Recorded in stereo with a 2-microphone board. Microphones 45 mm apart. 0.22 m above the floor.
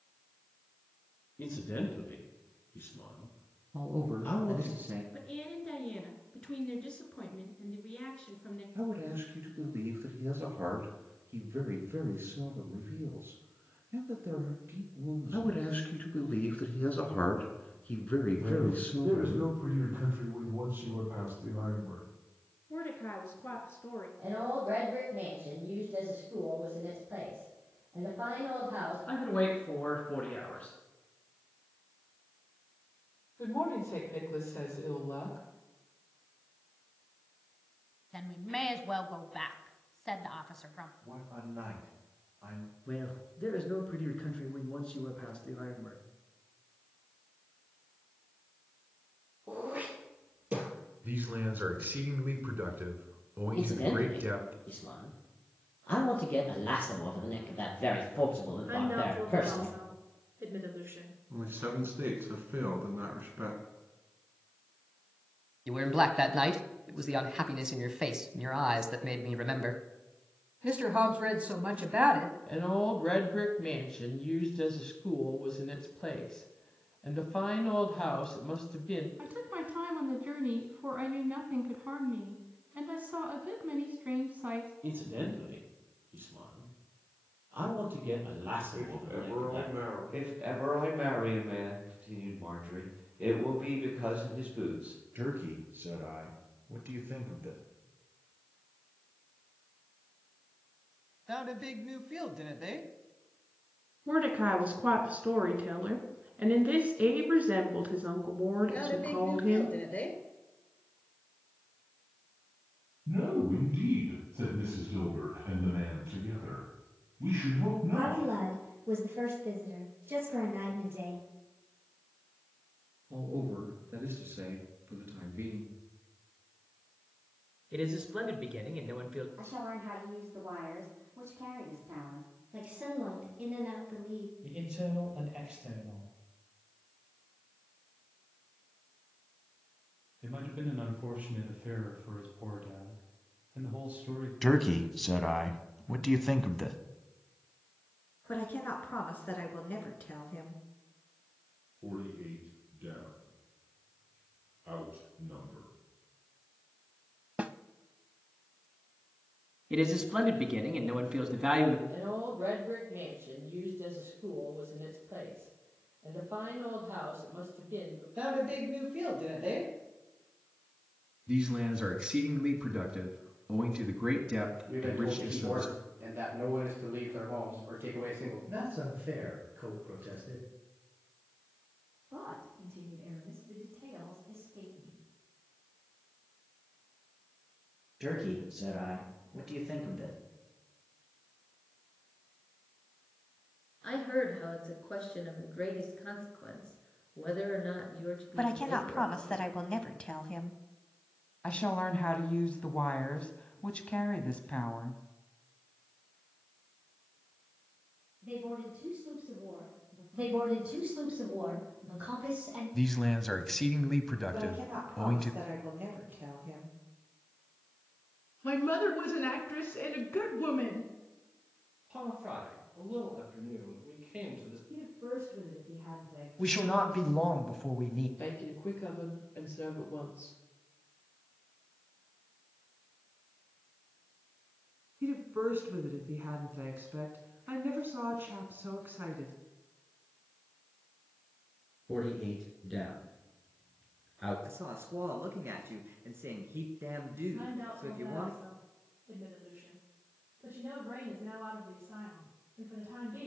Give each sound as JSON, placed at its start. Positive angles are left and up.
{"t": 1.4, "sound": "a man speaking", "side_deg": 50, "distance_m": 3.5}
{"t": 3.7, "sound": "a man speaking", "side_deg": -50, "distance_m": 1.9}
{"t": 5.1, "sound": "a woman speaking", "side_deg": 20, "distance_m": 3.0}
{"t": 8.8, "sound": "a man speaking", "side_deg": -65, "distance_m": 3.5}
{"t": 15.3, "sound": "a man speaking", "side_deg": 35, "distance_m": 2.5}
{"t": 18.4, "sound": "a man speaking", "side_deg": -50, "distance_m": 8.0}
{"t": 22.7, "sound": "a woman speaking", "side_deg": 65, "distance_m": 3.0}
{"t": 24.2, "sound": "a woman speaking", "side_deg": -45, "distance_m": 7.5}
{"t": 29.1, "sound": "a man speaking", "side_deg": 35, "distance_m": 3.0}
{"t": 33.4, "sound": "a woman speaking", "side_deg": 65, "distance_m": 6.0}
{"t": 38.1, "sound": "a woman speaking", "side_deg": 10, "distance_m": 1.2}
{"t": 41.0, "sound": "a man speaking", "side_deg": -55, "distance_m": 7.5}
{"t": 42.9, "sound": "a man speaking", "side_deg": 25, "distance_m": 3.0}
{"t": 49.5, "sound": "throat clearing", "side_deg": -35, "distance_m": 3.0}
{"t": 51.0, "sound": "a man speaking", "side_deg": -45, "distance_m": 2.0}
{"t": 53.5, "sound": "a man speaking", "side_deg": 40, "distance_m": 4.0}
{"t": 58.7, "sound": "a woman speaking", "side_deg": -65, "distance_m": 3.0}
{"t": 61.3, "sound": "a man speaking", "side_deg": -55, "distance_m": 3.0}
{"t": 65.7, "sound": "a man speaking", "side_deg": -10, "distance_m": 1.2}
{"t": 70.6, "sound": "a woman speaking", "side_deg": -30, "distance_m": 1.4}
{"t": 72.5, "sound": "a woman speaking", "side_deg": 15, "distance_m": 1.3}
{"t": 79.2, "sound": "a woman speaking", "side_deg": -35, "distance_m": 1.6}
{"t": 84.8, "sound": "a man speaking", "side_deg": -50, "distance_m": 4.5}
{"t": 88.7, "sound": "a man speaking", "side_deg": -75, "distance_m": 5.0}
{"t": 90.1, "sound": "a man speaking", "side_deg": -30, "distance_m": 5.5}
{"t": 95.2, "sound": "a man speaking", "side_deg": -50, "distance_m": 3.5}
{"t": 101.3, "sound": "a woman speaking", "side_deg": -15, "distance_m": 1.2}
{"t": 104.1, "sound": "a woman speaking", "side_deg": -35, "distance_m": 2.0}
{"t": 108.7, "sound": "a woman speaking", "side_deg": 40, "distance_m": 3.0}
{"t": 113.1, "sound": "a man speaking", "side_deg": -75, "distance_m": 6.0}
{"t": 117.9, "sound": "a woman speaking", "side_deg": -60, "distance_m": 5.5}
{"t": 123.1, "sound": "a man speaking", "side_deg": -60, "distance_m": 4.0}
{"t": 127.7, "sound": "a man speaking", "side_deg": -15, "distance_m": 1.8}
{"t": 129.4, "sound": "a woman speaking", "side_deg": -70, "distance_m": 7.0}
{"t": 132.5, "sound": "a woman speaking", "side_deg": -30, "distance_m": 5.5}
{"t": 134.4, "sound": "a man speaking", "side_deg": -20, "distance_m": 6.0}
{"t": 140.2, "sound": "a man speaking", "side_deg": -30, "distance_m": 5.0}
{"t": 144.4, "sound": "a man speaking", "side_deg": 5, "distance_m": 1.2}
{"t": 148.3, "sound": "a woman speaking", "side_deg": 40, "distance_m": 2.5}
{"t": 151.8, "sound": "a man speaking", "side_deg": -50, "distance_m": 5.5}
{"t": 157.4, "sound": "a snare drum", "side_deg": -30, "distance_m": 0.5}
{"t": 159.7, "sound": "a man speaking", "side_deg": -15, "distance_m": 1.6}
{"t": 161.9, "sound": "a woman speaking", "side_deg": -60, "distance_m": 5.5}
{"t": 168.2, "sound": "a woman speaking", "side_deg": -25, "distance_m": 5.5}
{"t": 171.3, "sound": "a man speaking", "side_deg": -20, "distance_m": 1.5}
{"t": 174.7, "sound": "a man speaking", "side_deg": -55, "distance_m": 6.0}
{"t": 178.5, "sound": "a man speaking", "side_deg": -50, "distance_m": 5.0}
{"t": 182.1, "sound": "a woman speaking", "side_deg": -65, "distance_m": 9.0}
{"t": 188.0, "sound": "a man speaking", "side_deg": -10, "distance_m": 4.5}
{"t": 193.8, "sound": "a woman speaking", "side_deg": 20, "distance_m": 3.5}
{"t": 198.4, "sound": "a woman speaking", "side_deg": 25, "distance_m": 1.2}
{"t": 201.4, "sound": "a woman speaking", "side_deg": 30, "distance_m": 1.3}
{"t": 208.2, "sound": "a woman speaking", "side_deg": -25, "distance_m": 5.5}
{"t": 210.1, "sound": "a woman speaking", "side_deg": -30, "distance_m": 7.0}
{"t": 212.7, "sound": "a man speaking", "side_deg": 10, "distance_m": 1.1}
{"t": 214.3, "sound": "a woman speaking", "side_deg": -45, "distance_m": 5.5}
{"t": 218.4, "sound": "a woman speaking", "side_deg": 55, "distance_m": 2.5}
{"t": 221.9, "sound": "a man speaking", "side_deg": -20, "distance_m": 5.5}
{"t": 224.7, "sound": "a woman speaking", "side_deg": -75, "distance_m": 8.5}
{"t": 226.4, "sound": "a man speaking", "side_deg": 15, "distance_m": 1.3}
{"t": 228.2, "sound": "a woman speaking", "side_deg": 55, "distance_m": 4.0}
{"t": 235.0, "sound": "a woman speaking", "side_deg": -50, "distance_m": 2.0}
{"t": 241.9, "sound": "a man speaking", "side_deg": -5, "distance_m": 3.5}
{"t": 244.4, "sound": "a woman speaking", "side_deg": -65, "distance_m": 2.5}
{"t": 247.3, "sound": "a woman speaking", "side_deg": -55, "distance_m": 7.5}